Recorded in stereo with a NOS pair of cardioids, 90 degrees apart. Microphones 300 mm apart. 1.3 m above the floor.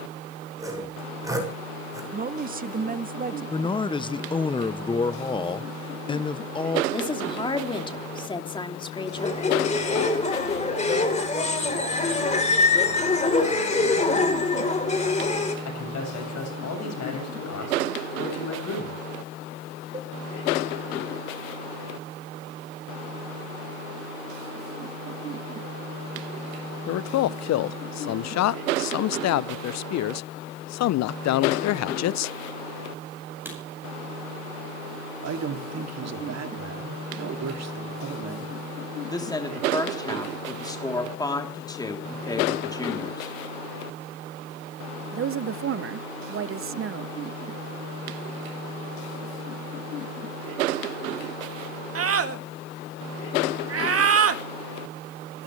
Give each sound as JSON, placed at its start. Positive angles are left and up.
{"t": 0.6, "sound": "sawing", "azimuth_deg": -10, "distance_m": 6.5}
{"t": 2.1, "sound": "a woman speaking", "azimuth_deg": -30, "distance_m": 0.8}
{"t": 3.5, "sound": "a man speaking", "azimuth_deg": 15, "distance_m": 0.7}
{"t": 6.9, "sound": "a woman speaking", "azimuth_deg": 15, "distance_m": 3.0}
{"t": 9.1, "sound": "a squeak", "azimuth_deg": 25, "distance_m": 4.0}
{"t": 15.7, "sound": "a man speaking", "azimuth_deg": 60, "distance_m": 7.5}
{"t": 19.9, "sound": "a cowbell", "azimuth_deg": -20, "distance_m": 2.5}
{"t": 26.9, "sound": "a man speaking", "azimuth_deg": 60, "distance_m": 0.5}
{"t": 33.5, "sound": "writing", "azimuth_deg": -5, "distance_m": 8.5}
{"t": 35.2, "sound": "a man speaking", "azimuth_deg": -60, "distance_m": 2.5}
{"t": 39.1, "sound": "a woman speaking", "azimuth_deg": 15, "distance_m": 3.5}
{"t": 45.1, "sound": "a woman speaking", "azimuth_deg": -45, "distance_m": 0.7}
{"t": 52.0, "sound": "a scream", "azimuth_deg": -50, "distance_m": 2.5}